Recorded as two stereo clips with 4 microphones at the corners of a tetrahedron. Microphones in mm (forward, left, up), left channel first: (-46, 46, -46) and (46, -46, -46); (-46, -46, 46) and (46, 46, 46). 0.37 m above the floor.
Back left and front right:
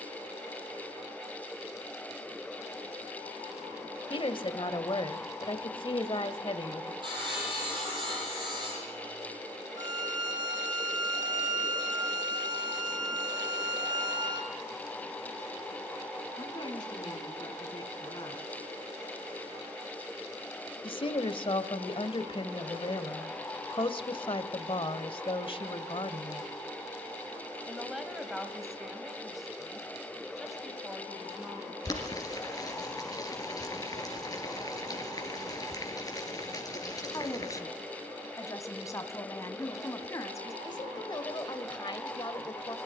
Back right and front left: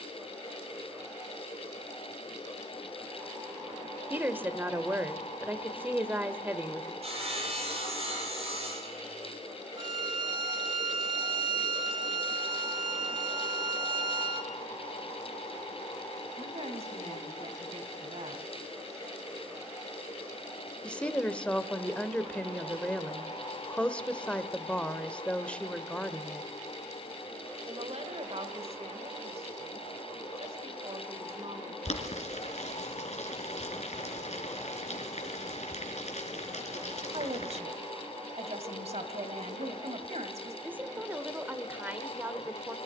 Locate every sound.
4.1 s a woman speaking: 115° left, 1.4 m
7.0 s sawing: 5° left, 9 m
9.8 s a violin: 5° left, 1.7 m
16.4 s a woman speaking: 80° left, 2.5 m
20.8 s a woman speaking: 145° left, 1.2 m
27.7 s a woman speaking: 40° left, 2 m
31.9 s boiling: 165° right, 2.5 m
37.1 s a woman speaking: 70° left, 1.9 m
40.6 s a woman speaking: 115° left, 1.4 m